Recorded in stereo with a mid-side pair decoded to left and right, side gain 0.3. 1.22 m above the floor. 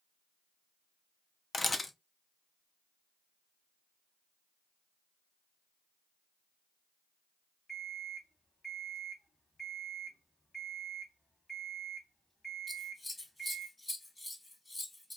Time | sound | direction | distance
1.5 | a camera shutter | 35° left | 0.7 m
7.7 | an alarm clock | 35° left | 1.5 m
12.7 | scissors | 30° left | 1.5 m